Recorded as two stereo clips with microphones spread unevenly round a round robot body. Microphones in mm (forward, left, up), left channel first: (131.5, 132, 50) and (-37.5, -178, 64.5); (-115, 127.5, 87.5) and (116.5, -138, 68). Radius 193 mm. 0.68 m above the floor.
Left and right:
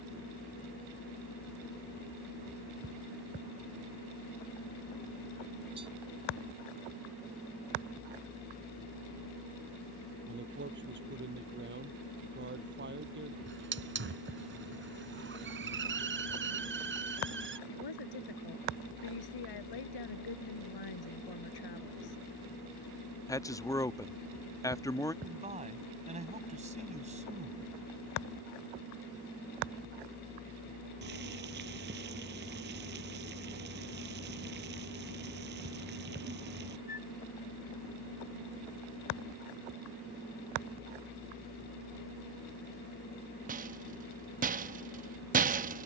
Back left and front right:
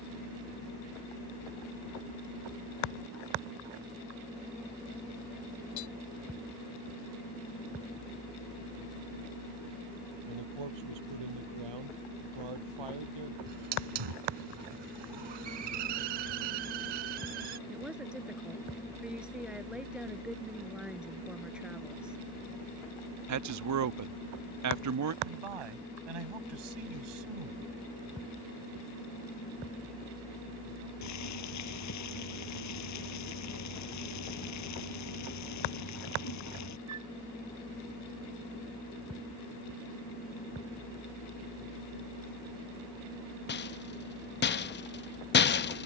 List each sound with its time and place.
5.8 s tapping: 165° left
10.3 s a man speaking: 60° right
13.5 s a hiss: 60° right
17.7 s a woman speaking: 40° left
23.3 s a man speaking: 15° right
25.2 s a man speaking: 45° right
31.0 s boiling: 175° left
36.9 s a flute: 5° right
43.5 s a rattle: straight behind